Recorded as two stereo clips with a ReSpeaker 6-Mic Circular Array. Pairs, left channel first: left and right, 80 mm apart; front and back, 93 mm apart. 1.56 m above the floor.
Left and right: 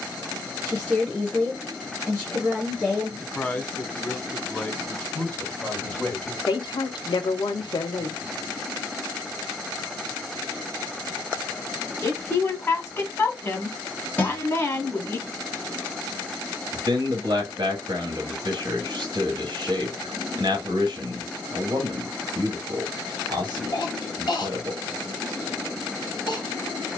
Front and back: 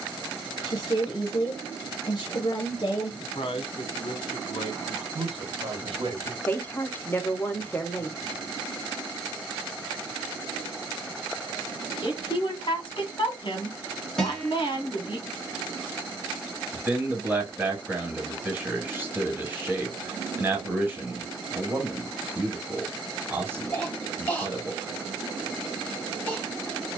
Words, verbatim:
She steered easily, and she could run day and night. Surprised that the Wilshire Blake exclusive on his way to Great Heart never won fair race. If he would pass it above him, that man would be... Within the black background of the fissure stood a shape, an apparition, a woman, beautiful, awesome, incredible.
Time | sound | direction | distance
0.6 | a woman speaking | 20° left | 0.7 m
3.2 | a man speaking | 15° left | 0.8 m
5.1 | a man speaking | 165° left | 1.2 m
6.5 | a woman speaking | 65° left | 0.6 m
12.0 | a woman speaking | 35° left | 1.1 m
14.2 | a guitar | 70° left | 1.4 m
16.7 | a man speaking | 110° right | 1.0 m
23.7 | a cough | 70° left | 1.0 m